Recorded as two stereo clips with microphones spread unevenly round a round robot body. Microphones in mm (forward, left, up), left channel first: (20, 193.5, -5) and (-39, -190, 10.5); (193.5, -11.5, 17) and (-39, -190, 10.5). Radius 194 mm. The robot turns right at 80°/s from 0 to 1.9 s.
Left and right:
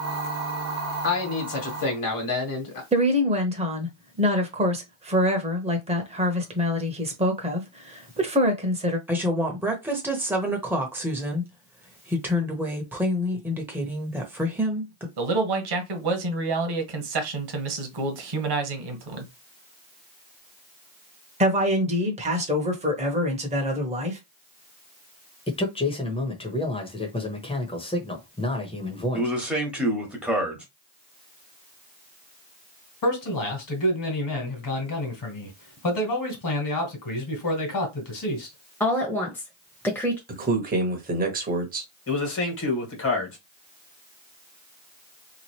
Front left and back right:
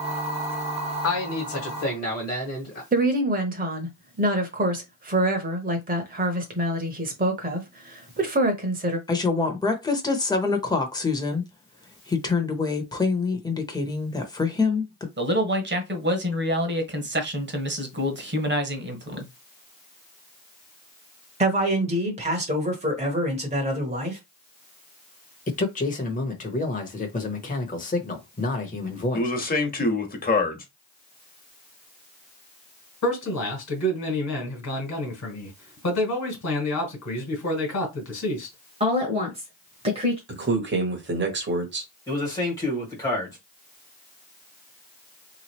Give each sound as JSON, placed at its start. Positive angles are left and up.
{"t": 1.0, "sound": "a man speaking", "azimuth_deg": 25, "distance_m": 1.5}
{"t": 2.9, "sound": "a woman speaking", "azimuth_deg": -160, "distance_m": 0.9}
{"t": 9.1, "sound": "a woman speaking", "azimuth_deg": -15, "distance_m": 0.9}
{"t": 15.2, "sound": "a man speaking", "azimuth_deg": -100, "distance_m": 1.4}
{"t": 21.4, "sound": "a man speaking", "azimuth_deg": -150, "distance_m": 1.1}
{"t": 25.5, "sound": "a man speaking", "azimuth_deg": 30, "distance_m": 1.0}
{"t": 29.1, "sound": "a man speaking", "azimuth_deg": -10, "distance_m": 1.4}
{"t": 33.0, "sound": "a man speaking", "azimuth_deg": 55, "distance_m": 2.0}
{"t": 38.8, "sound": "a woman speaking", "azimuth_deg": 160, "distance_m": 1.1}
{"t": 40.3, "sound": "a man speaking", "azimuth_deg": -155, "distance_m": 1.1}
{"t": 42.1, "sound": "a man speaking", "azimuth_deg": 115, "distance_m": 1.9}